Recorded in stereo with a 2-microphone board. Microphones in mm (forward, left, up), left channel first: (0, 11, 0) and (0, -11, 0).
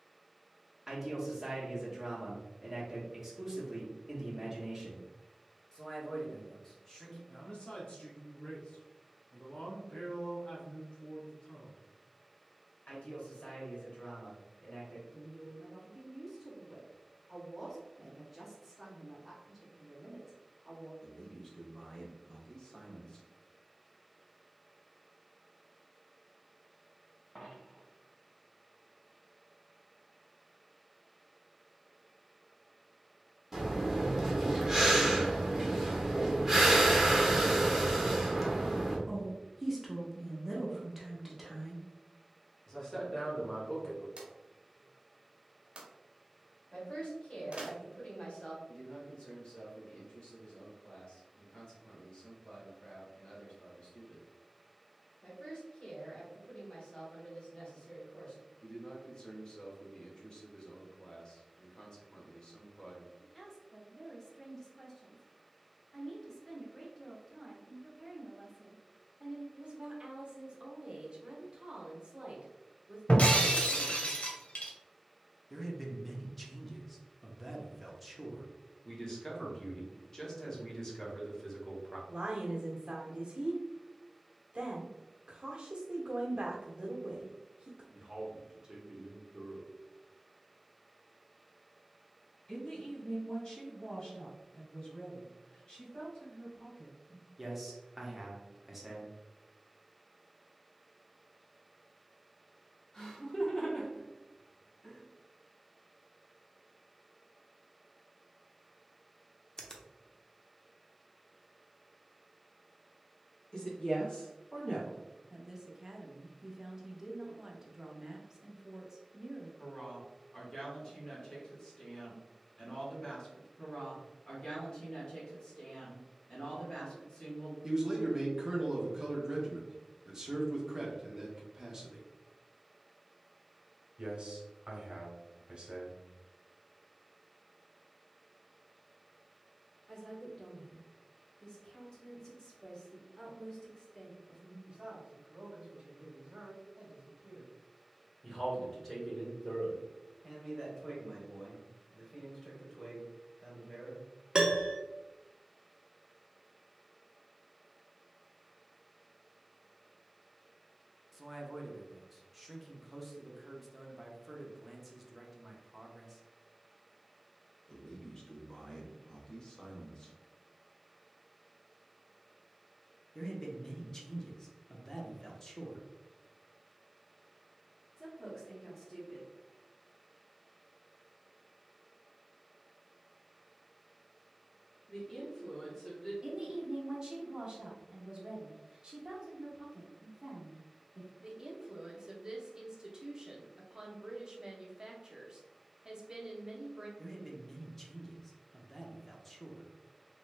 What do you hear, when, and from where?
0.9 s a man speaking: 5° right (ahead or behind), 1.0 m
5.7 s a man speaking: 25° left (ahead or behind), 1.3 m
7.3 s a man speaking: 55° left (ahead or behind), 1.3 m
12.9 s a man speaking: 65° left (ahead or behind), 1.7 m
15.1 s a woman speaking: centre (ahead or behind), 2.0 m
21.0 s a man speaking: 20° left (ahead or behind), 1.2 m
27.4 s a dropped coin: 55° left (ahead or behind), 1.9 m
33.5 s breathing: 15° right (ahead or behind), 1.0 m
39.1 s a woman speaking: 5° right (ahead or behind), 0.9 m
42.7 s a man speaking: 25° left (ahead or behind), 1.2 m
44.2 s a drawer: 55° right (ahead or behind), 0.9 m
46.7 s a woman speaking: 65° left (ahead or behind), 2.0 m
48.7 s a man speaking: 55° left (ahead or behind), 1.5 m
55.2 s a woman speaking: 45° left (ahead or behind), 1.4 m
58.6 s a man speaking: 35° left (ahead or behind), 1.1 m
63.2 s a woman speaking: 15° left (ahead or behind), 1.0 m
69.5 s a woman speaking: 50° right (ahead or behind), 1.1 m
73.1 s breaking glass: 70° left (ahead or behind), 0.7 m
75.5 s a man speaking: 5° left (ahead or behind), 0.8 m
78.8 s a man speaking: 25° left (ahead or behind), 1.0 m
82.1 s a woman speaking: 45° right (ahead or behind), 1.1 m
87.9 s a man speaking: 25° right (ahead or behind), 1.1 m
92.5 s a woman speaking: 40° left (ahead or behind), 1.9 m
97.4 s a man speaking: centre (ahead or behind), 1.0 m
102.9 s laughter: 25° left (ahead or behind), 0.8 m
109.6 s a finger snap: 30° left (ahead or behind), 0.6 m
113.5 s a woman speaking: 45° left (ahead or behind), 1.7 m
115.3 s a woman speaking: 20° right (ahead or behind), 0.6 m
119.6 s a woman speaking: 35° left (ahead or behind), 1.6 m
123.6 s a woman speaking: 45° left (ahead or behind), 1.7 m
127.6 s a man speaking: 20° right (ahead or behind), 0.7 m
134.0 s a man speaking: 45° right (ahead or behind), 1.4 m
139.9 s a woman speaking: 35° left (ahead or behind), 1.4 m
144.7 s a man speaking: 50° right (ahead or behind), 1.2 m
148.2 s a man speaking: 20° left (ahead or behind), 2.0 m
150.2 s a man speaking: 20° left (ahead or behind), 1.6 m
154.3 s a piano: 35° right (ahead or behind), 0.8 m
161.1 s a man speaking: centre (ahead or behind), 0.6 m
167.7 s a man speaking: 30° left (ahead or behind), 1.0 m
173.2 s a man speaking: 20° left (ahead or behind), 0.7 m
178.0 s a woman speaking: 20° left (ahead or behind), 1.7 m
184.9 s a woman speaking: 15° left (ahead or behind), 1.3 m
186.2 s a woman speaking: 35° right (ahead or behind), 0.9 m
191.2 s a woman speaking: 30° right (ahead or behind), 0.8 m
197.0 s a man speaking: 10° left (ahead or behind), 0.7 m